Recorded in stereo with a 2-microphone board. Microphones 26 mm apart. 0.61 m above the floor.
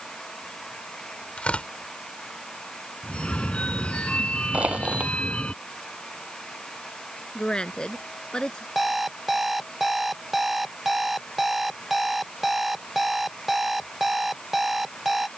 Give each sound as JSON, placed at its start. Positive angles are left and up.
{"t": 1.4, "sound": "tearing paper", "side_deg": 65}
{"t": 3.0, "sound": "a phone ringing", "side_deg": 60}
{"t": 4.5, "sound": "crushing", "side_deg": -85}
{"t": 7.3, "sound": "a woman speaking", "side_deg": 40}
{"t": 8.8, "sound": "an alarm clock", "side_deg": -10}